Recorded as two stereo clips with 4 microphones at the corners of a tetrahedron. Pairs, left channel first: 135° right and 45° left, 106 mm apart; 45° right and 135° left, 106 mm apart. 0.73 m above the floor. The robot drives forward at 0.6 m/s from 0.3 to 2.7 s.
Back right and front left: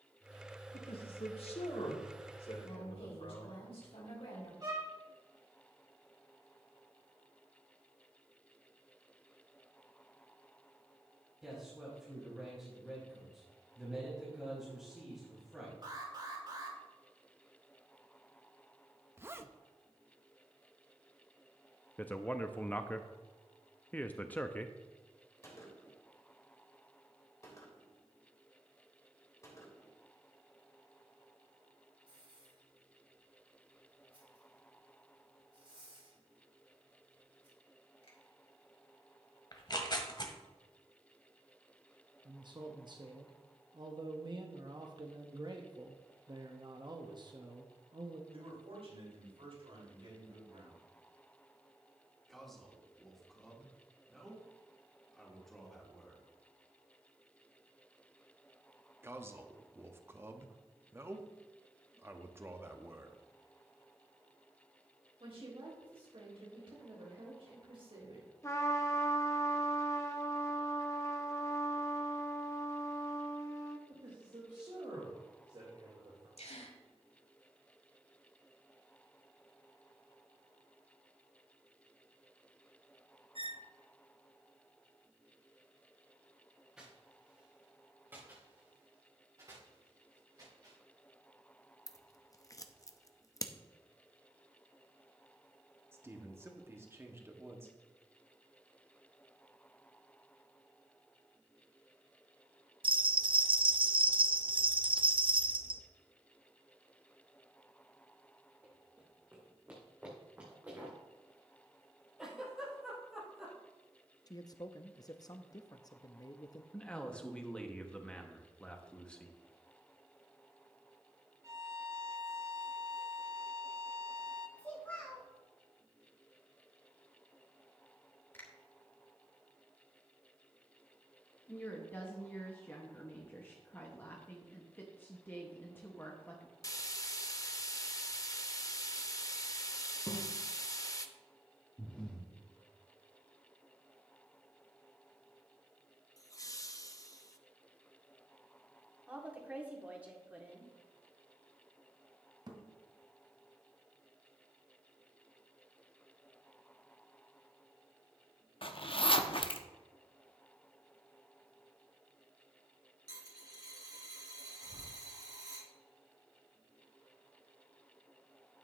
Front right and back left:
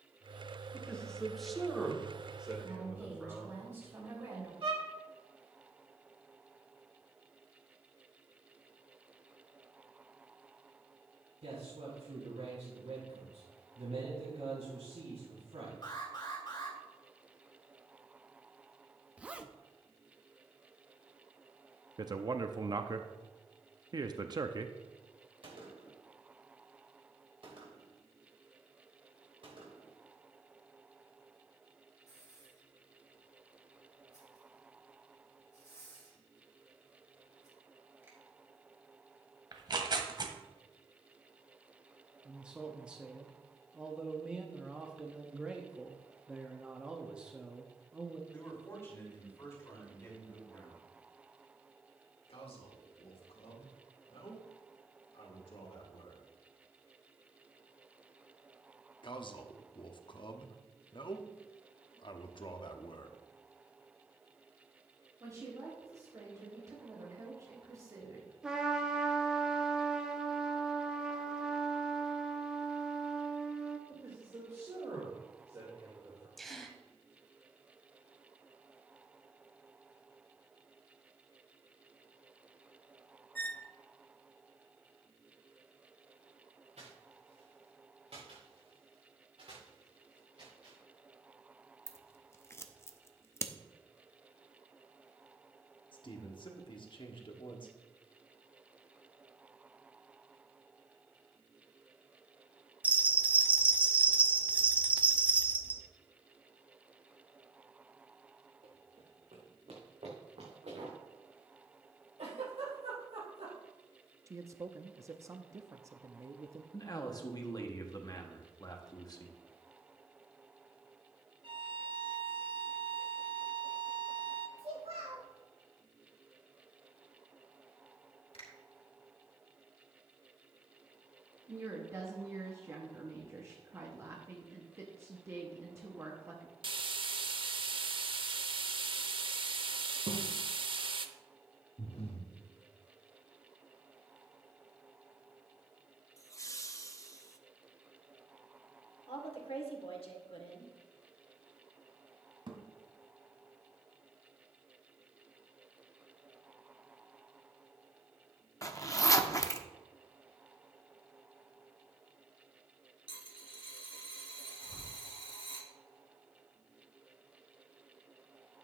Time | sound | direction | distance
0.7 | a man speaking | 120° right | 1.8 m
2.6 | a woman speaking | 170° right | 3.5 m
4.6 | a violin | 100° left | 3 m
11.4 | a man speaking | 130° left | 4 m
15.8 | an alarm | straight ahead | 3.5 m
19.2 | a zipper | 75° left | 0.6 m
22.0 | a man speaking | 155° left | 0.6 m
25.4 | a gunshot | 165° left | 3 m
32.1 | a hiss | 20° left | 4 m
38.0 | a finger snap | 160° right | 3 m
39.5 | tearing paper | straight behind | 1.2 m
42.2 | a man speaking | 60° left | 1.0 m
48.3 | a man speaking | 20° left | 5 m
52.3 | a man speaking | 50° right | 2.5 m
59.0 | a man speaking | 20° right | 1.0 m
65.2 | a woman speaking | 75° left | 3.5 m
68.4 | a trumpet | 150° right | 1.0 m
73.9 | a man speaking | 75° left | 3 m
76.4 | a gasp | 135° right | 1.3 m
83.3 | a squeak | 25° left | 0.6 m
86.8 | footsteps | 125° left | 5.5 m
91.9 | scissors | 95° right | 0.7 m
95.9 | a man speaking | 20° right | 1.5 m
102.8 | a bell | 65° left | 0.7 m
108.6 | running footsteps | 120° left | 2 m
112.2 | a giggle | 130° left | 4 m
114.3 | a man speaking | 175° right | 0.6 m
116.7 | a man speaking | 60° right | 1.2 m
121.4 | a violin | 100° left | 0.7 m
124.6 | a child speaking | 150° left | 4.5 m
128.3 | a finger snap | 65° right | 3 m
131.5 | a woman speaking | 170° left | 1.2 m
136.6 | frying | 170° left | 0.7 m
140.1 | a thud | 145° left | 3 m
141.8 | breathing | 55° right | 1.1 m
146.2 | laughter | 90° right | 0.8 m
149.1 | a woman speaking | 30° right | 2.0 m
152.5 | a thud | 90° left | 1.6 m
158.6 | a zipper | 100° right | 0.7 m
163.1 | a dropped coin | 5° right | 2.5 m
164.6 | a whoosh | 50° left | 3.5 m